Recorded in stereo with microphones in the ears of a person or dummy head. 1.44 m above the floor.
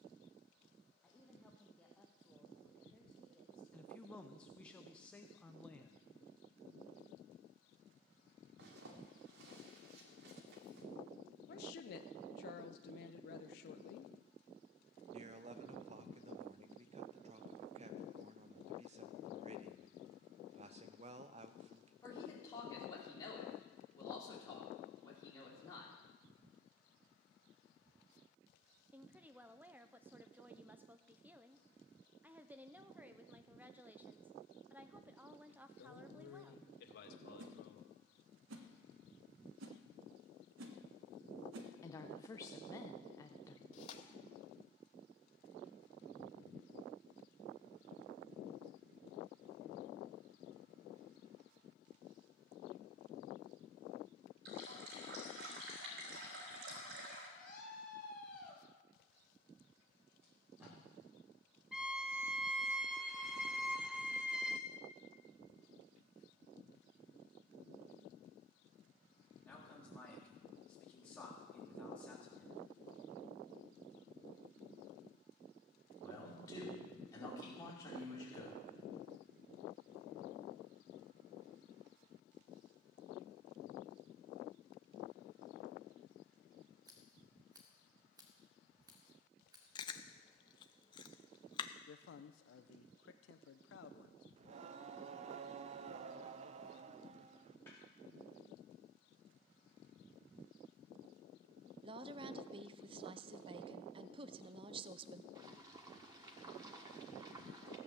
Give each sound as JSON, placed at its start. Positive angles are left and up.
{"t": 1.0, "sound": "a woman speaking", "side_deg": 10, "distance_m": 1.3}
{"t": 3.7, "sound": "a man speaking", "side_deg": 10, "distance_m": 0.8}
{"t": 8.6, "sound": "a zipper", "side_deg": -65, "distance_m": 1.8}
{"t": 11.5, "sound": "a woman speaking", "side_deg": 60, "distance_m": 0.6}
{"t": 15.1, "sound": "a man speaking", "side_deg": -35, "distance_m": 0.8}
{"t": 22.0, "sound": "a man speaking", "side_deg": 25, "distance_m": 4.0}
{"t": 28.9, "sound": "a woman speaking", "side_deg": -10, "distance_m": 0.7}
{"t": 35.8, "sound": "a man speaking", "side_deg": 65, "distance_m": 2.0}
{"t": 37.4, "sound": "a whoosh", "side_deg": -80, "distance_m": 1.4}
{"t": 41.8, "sound": "a woman speaking", "side_deg": 25, "distance_m": 0.7}
{"t": 43.7, "sound": "tearing paper", "side_deg": 35, "distance_m": 1.8}
{"t": 54.5, "sound": "a running tap", "side_deg": -65, "distance_m": 3.5}
{"t": 57.4, "sound": "a scream", "side_deg": 10, "distance_m": 6.0}
{"t": 60.2, "sound": "tape being pulled", "side_deg": -10, "distance_m": 8.0}
{"t": 61.7, "sound": "a violin", "side_deg": 0, "distance_m": 0.7}
{"t": 69.5, "sound": "a man speaking", "side_deg": 15, "distance_m": 3.5}
{"t": 76.0, "sound": "a man speaking", "side_deg": 20, "distance_m": 4.5}
{"t": 86.8, "sound": "scissors", "side_deg": -20, "distance_m": 2.0}
{"t": 89.8, "sound": "chewing", "side_deg": 25, "distance_m": 0.5}
{"t": 91.9, "sound": "a man speaking", "side_deg": 70, "distance_m": 0.8}
{"t": 94.4, "sound": "singing", "side_deg": -40, "distance_m": 0.6}
{"t": 97.7, "sound": "a snare drum", "side_deg": 15, "distance_m": 4.0}
{"t": 101.8, "sound": "a woman speaking", "side_deg": -30, "distance_m": 0.5}
{"t": 105.3, "sound": "boiling", "side_deg": -25, "distance_m": 1.6}